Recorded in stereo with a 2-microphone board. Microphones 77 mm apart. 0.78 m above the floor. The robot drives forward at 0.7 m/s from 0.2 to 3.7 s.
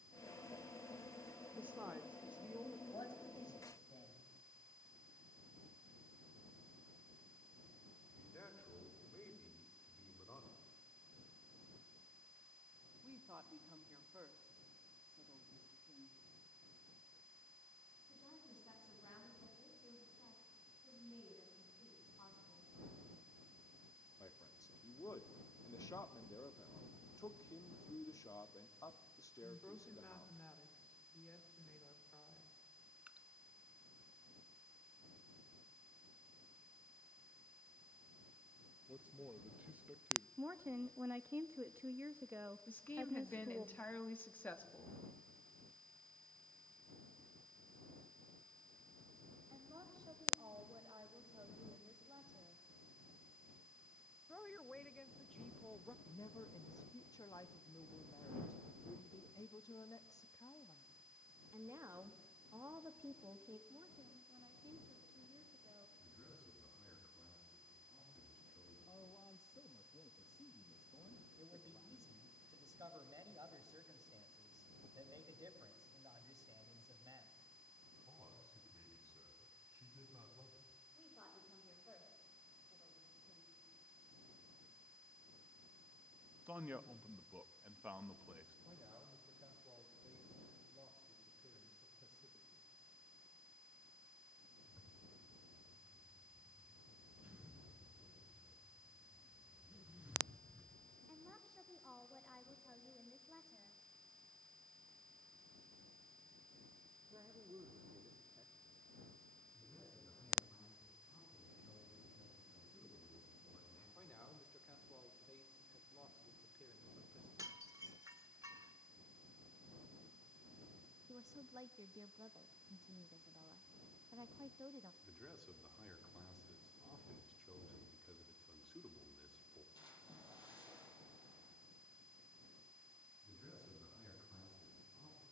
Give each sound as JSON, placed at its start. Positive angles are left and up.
{"t": 1.5, "sound": "a woman speaking", "side_deg": -20, "distance_m": 1.8}
{"t": 2.9, "sound": "a man speaking", "side_deg": 70, "distance_m": 4.5}
{"t": 8.1, "sound": "a man speaking", "side_deg": 30, "distance_m": 4.0}
{"t": 13.0, "sound": "a woman speaking", "side_deg": -30, "distance_m": 1.7}
{"t": 18.1, "sound": "a woman speaking", "side_deg": 85, "distance_m": 7.5}
{"t": 24.2, "sound": "a man speaking", "side_deg": 50, "distance_m": 1.3}
{"t": 29.4, "sound": "a woman speaking", "side_deg": 20, "distance_m": 2.5}
{"t": 33.1, "sound": "dripping", "side_deg": -15, "distance_m": 1.2}
{"t": 38.9, "sound": "a man speaking", "side_deg": -20, "distance_m": 0.5}
{"t": 40.4, "sound": "a woman speaking", "side_deg": -30, "distance_m": 0.5}
{"t": 42.7, "sound": "a woman speaking", "side_deg": 25, "distance_m": 1.6}
{"t": 49.5, "sound": "a woman speaking", "side_deg": -65, "distance_m": 3.0}
{"t": 54.3, "sound": "a woman speaking", "side_deg": 5, "distance_m": 0.5}
{"t": 56.0, "sound": "a woman speaking", "side_deg": 55, "distance_m": 0.9}
{"t": 61.5, "sound": "a woman speaking", "side_deg": -40, "distance_m": 1.5}
{"t": 63.7, "sound": "a woman speaking", "side_deg": -65, "distance_m": 2.0}
{"t": 66.0, "sound": "a man speaking", "side_deg": 20, "distance_m": 9.5}
{"t": 68.9, "sound": "a man speaking", "side_deg": 40, "distance_m": 1.2}
{"t": 71.4, "sound": "a man speaking", "side_deg": -55, "distance_m": 2.0}
{"t": 78.0, "sound": "a man speaking", "side_deg": -35, "distance_m": 4.0}
{"t": 81.0, "sound": "a woman speaking", "side_deg": 20, "distance_m": 3.5}
{"t": 86.5, "sound": "a man speaking", "side_deg": -25, "distance_m": 0.9}
{"t": 88.7, "sound": "a man speaking", "side_deg": -45, "distance_m": 3.5}
{"t": 94.7, "sound": "a zipper", "side_deg": -20, "distance_m": 3.0}
{"t": 101.1, "sound": "a woman speaking", "side_deg": 5, "distance_m": 2.0}
{"t": 107.1, "sound": "a man speaking", "side_deg": -60, "distance_m": 1.6}
{"t": 109.5, "sound": "a man speaking", "side_deg": 40, "distance_m": 9.5}
{"t": 114.0, "sound": "a man speaking", "side_deg": 20, "distance_m": 2.0}
{"t": 117.4, "sound": "dishes clattering", "side_deg": -45, "distance_m": 1.4}
{"t": 121.1, "sound": "a woman speaking", "side_deg": -55, "distance_m": 0.9}
{"t": 125.0, "sound": "a man speaking", "side_deg": 0, "distance_m": 2.5}
{"t": 129.8, "sound": "a splash", "side_deg": 65, "distance_m": 7.0}
{"t": 133.2, "sound": "a man speaking", "side_deg": 45, "distance_m": 9.0}